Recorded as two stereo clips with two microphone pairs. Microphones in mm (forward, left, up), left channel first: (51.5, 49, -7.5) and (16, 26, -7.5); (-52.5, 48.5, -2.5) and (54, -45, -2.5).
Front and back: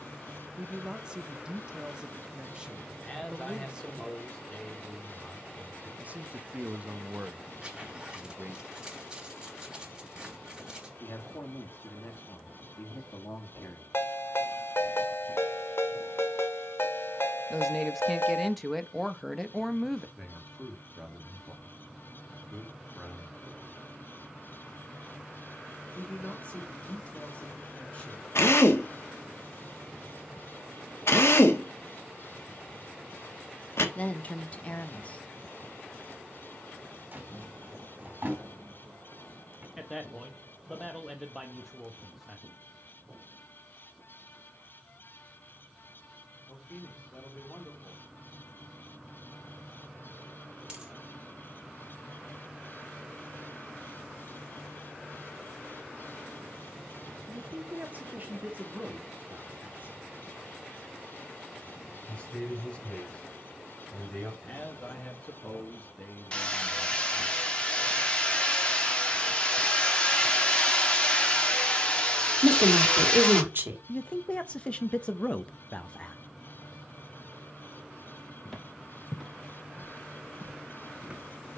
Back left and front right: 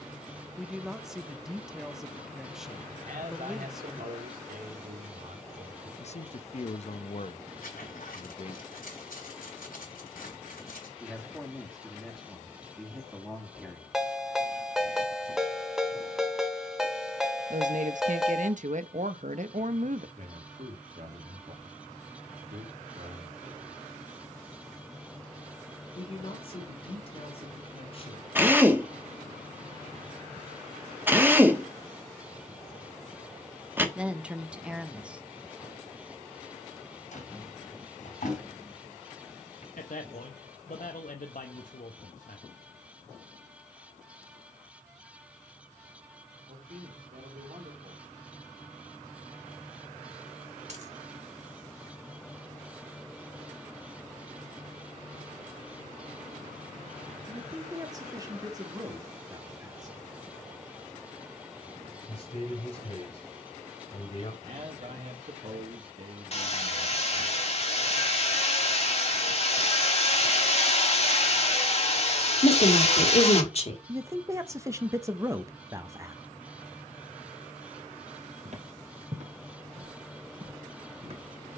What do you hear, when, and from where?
0.6 s a man speaking: 120° right, 0.7 m
3.0 s a man speaking: 40° right, 2 m
6.0 s a man speaking: 165° left, 0.6 m
7.6 s a zipper: 140° left, 3 m
11.0 s a man speaking: 50° left, 1.6 m
13.9 s a ringtone: 45° left, 1.1 m
17.5 s a woman speaking: 50° right, 0.6 m
20.2 s a man speaking: 50° right, 2 m
25.9 s a man speaking: 90° left, 3.5 m
28.4 s a drill: 35° left, 1.3 m
34.0 s a woman speaking: 35° left, 0.7 m
37.1 s a drawer: 165° left, 2.5 m
39.8 s a man speaking: 125° left, 0.8 m
46.5 s a man speaking: 25° right, 2 m
50.7 s a dropped coin: 75° right, 2.5 m
57.3 s a man speaking: 100° right, 1.9 m
62.1 s a man speaking: 100° left, 3.5 m
64.4 s a man speaking: 20° right, 1.3 m
66.3 s hammering: 95° left, 1.4 m
72.4 s a woman speaking: straight behind, 1.8 m
73.9 s a man speaking: 10° left, 0.8 m
78.5 s footsteps: 45° right, 1.4 m; by 81.6 s 85° right, 2.5 m